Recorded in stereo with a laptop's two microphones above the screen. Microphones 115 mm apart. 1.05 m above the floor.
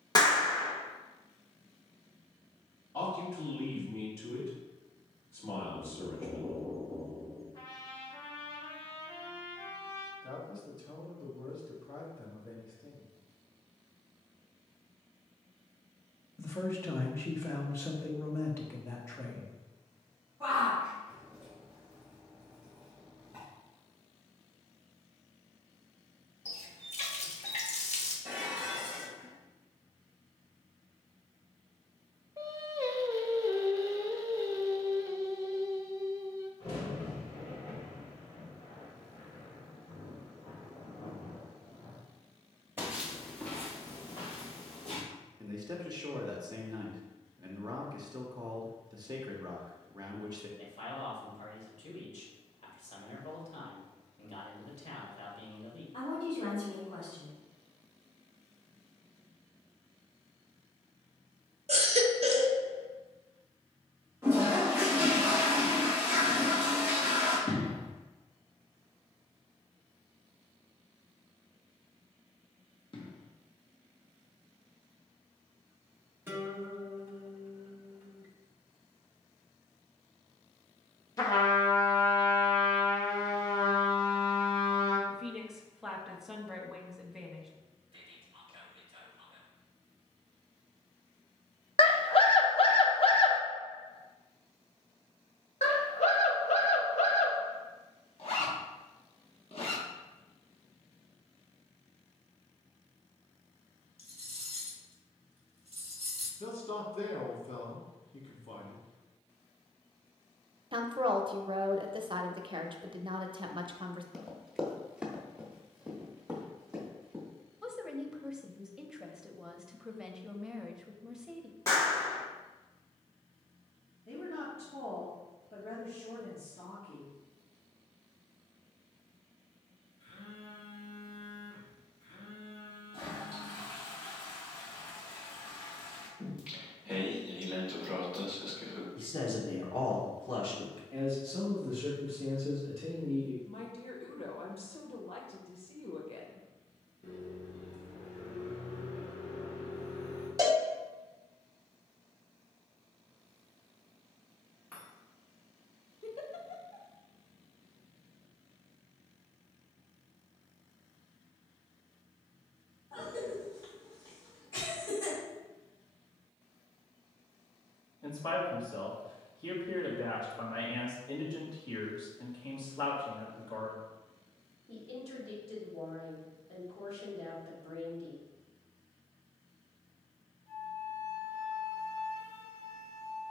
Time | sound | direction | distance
0.1 | a clap | 35° left (ahead or behind) | 0.8 m
2.9 | a man speaking | 25° left (ahead or behind) | 1.9 m
5.7 | knocking | 20° right (ahead or behind) | 1.0 m
7.5 | a trumpet | 40° left (ahead or behind) | 2.0 m
10.2 | a man speaking | 35° left (ahead or behind) | 1.2 m
16.4 | a man speaking | 25° left (ahead or behind) | 0.7 m
20.4 | a shout | 25° right (ahead or behind) | 1.4 m
26.4 | a running tap | 75° left (ahead or behind) | 0.7 m
28.2 | dishes clattering | 20° right (ahead or behind) | 0.8 m
32.4 | singing | 25° right (ahead or behind) | 0.5 m
36.6 | a crack | 60° left (ahead or behind) | 1.8 m
42.8 | footsteps | 20° right (ahead or behind) | 1.2 m
45.4 | a man speaking | 35° right (ahead or behind) | 0.8 m
50.6 | a man speaking | 80° left | 1.5 m
55.9 | a woman speaking | 80° left | 2 m
61.7 | a baby crying | 65° right (ahead or behind) | 0.5 m
64.2 | a toilet flushing | 25° right (ahead or behind) | 1.7 m
67.5 | an explosion | 30° left (ahead or behind) | 1.2 m
72.9 | an explosion | 45° left (ahead or behind) | 0.7 m
76.3 | a guitar | 20° right (ahead or behind) | 0.7 m
81.2 | a trumpet | 30° left (ahead or behind) | 0.6 m
85.1 | a woman speaking | 5° right (ahead or behind) | 0.7 m
87.9 | whispering | 45° right (ahead or behind) | 0.8 m
91.8 | a scream | 55° left (ahead or behind) | 0.7 m
95.6 | a scream | 75° left (ahead or behind) | 1.1 m
98.2 | a zipper | 55° left (ahead or behind) | 0.9 m
104.0 | cutlery clinking | 60° right (ahead or behind) | 0.7 m
106.4 | a man speaking | 75° left (ahead or behind) | 1.5 m
110.7 | a woman speaking | 45° right (ahead or behind) | 0.6 m
114.1 | running footsteps | centre (ahead or behind) | 1.1 m
117.6 | a woman speaking | 5° right (ahead or behind) | 0.7 m
121.7 | a clap | 25° left (ahead or behind) | 1.3 m
124.1 | a woman speaking | 60° left (ahead or behind) | 1.2 m
130.0 | a phone buzzing | 65° left (ahead or behind) | 2 m
132.9 | a toilet flushing | 40° left (ahead or behind) | 1.1 m
136.2 | singing | 10° right (ahead or behind) | 1.8 m
139.0 | a man speaking | 50° left (ahead or behind) | 1.1 m
140.9 | a man speaking | 35° right (ahead or behind) | 1.0 m
143.4 | a woman speaking | 55° left (ahead or behind) | 0.9 m
147.0 | a microwave | 85° left | 1.2 m
150.4 | a cowbell | 35° right (ahead or behind) | 0.7 m
154.7 | a chime | 15° left (ahead or behind) | 1.5 m
156.0 | a giggle | 60° left (ahead or behind) | 0.6 m
162.9 | a cough | 35° left (ahead or behind) | 1.2 m
168.0 | a man speaking | 40° left (ahead or behind) | 1.2 m
174.7 | a woman speaking | 60° left (ahead or behind) | 1.8 m
180.5 | a flute | 20° left (ahead or behind) | 2 m